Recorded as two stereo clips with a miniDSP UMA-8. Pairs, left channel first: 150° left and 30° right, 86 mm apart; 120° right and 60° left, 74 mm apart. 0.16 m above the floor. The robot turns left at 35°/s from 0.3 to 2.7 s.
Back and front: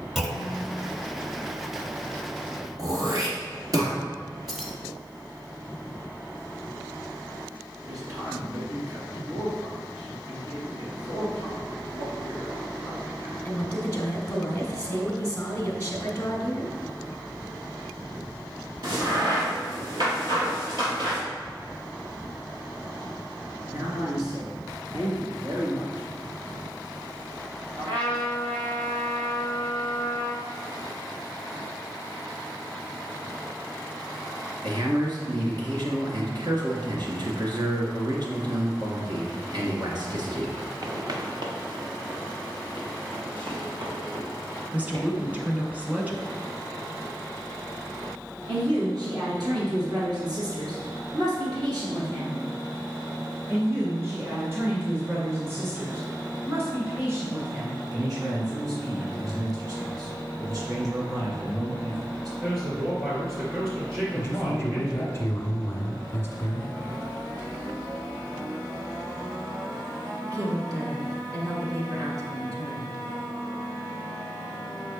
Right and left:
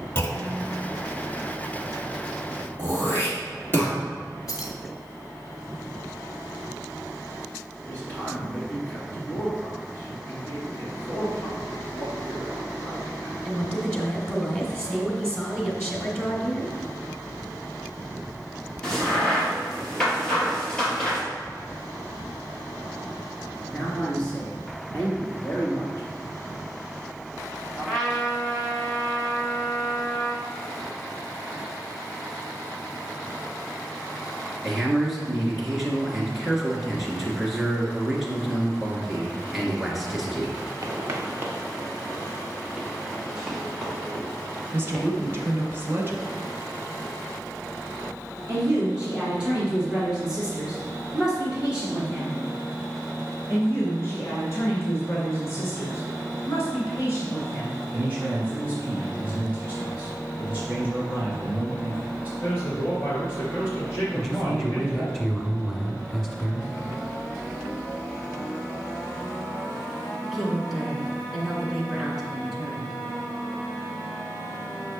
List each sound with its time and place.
0.1 s a clunk: 120° right, 1.0 m; by 0.7 s 130° right, 1.0 m
2.8 s throat clearing: 65° right, 2.5 m
4.5 s keys jangling: 115° right, 1.3 m
7.9 s a man speaking: 60° right, 3 m
13.4 s a woman speaking: 175° left, 1.3 m
18.8 s a crack: 45° right, 3 m
23.7 s a man speaking: 55° right, 3 m
27.8 s a trumpet: 30° right, 2.5 m
34.6 s a man speaking: 25° right, 1.9 m
40.8 s footsteps: 15° left, 1.2 m; by 45.4 s 35° right, 4.5 m
44.7 s a woman speaking: 30° left, 1.3 m
48.5 s a woman speaking: 15° right, 3 m
53.5 s a woman speaking: 85° right, 2 m
57.9 s a man speaking: straight ahead, 3 m
62.4 s a man speaking: 75° right, 2.5 m
64.2 s a man speaking: 155° left, 1.3 m
70.2 s a woman speaking: 25° right, 1.9 m